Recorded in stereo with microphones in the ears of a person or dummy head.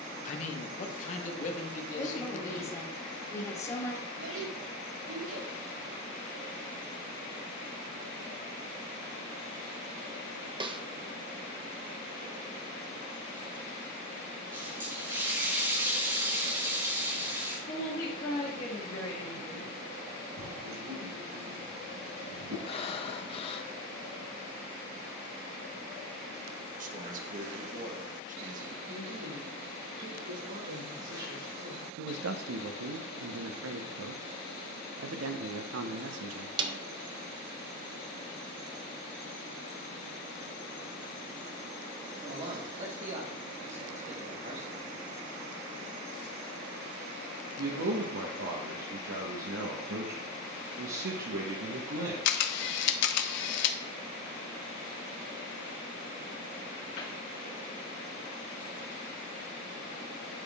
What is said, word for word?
I mean, what kind of weapon did they Which one did he say? We had so much. Well, he cried getting very angry. Storm's clear for the water. It was dusty looking, and he was ready to cook. Evidently, they found a messenger. Come on, let's be off, he said, sticking the horse. The abode of my fathers, which I was now approaching, was situated in a glen.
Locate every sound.
0.2 s a man speaking: 50° left (ahead or behind), 1.0 m
2.0 s a woman speaking: 20° left (ahead or behind), 1.6 m
4.1 s a child speaking: 75° right (ahead or behind), 3.5 m
10.6 s a snare drum: 25° right (ahead or behind), 0.7 m
14.5 s a running tap: 25° right (ahead or behind), 1.6 m
17.7 s a woman speaking: 35° left (ahead or behind), 1.6 m
20.4 s writing: 60° right (ahead or behind), 4 m
22.6 s breathing: 40° left (ahead or behind), 0.7 m
26.8 s a man speaking: 45° right (ahead or behind), 1.7 m
28.9 s a woman speaking: 75° right (ahead or behind), 3.5 m
32.0 s a man speaking: 80° right, 0.8 m
36.6 s a snare drum: 20° right (ahead or behind), 0.5 m
42.2 s a man speaking: 40° right (ahead or behind), 1.8 m
47.6 s a man speaking: 75° right (ahead or behind), 1.1 m
52.2 s a camera shutter: 70° left (ahead or behind), 0.7 m
57.0 s a cupboard door: 60° left (ahead or behind), 3 m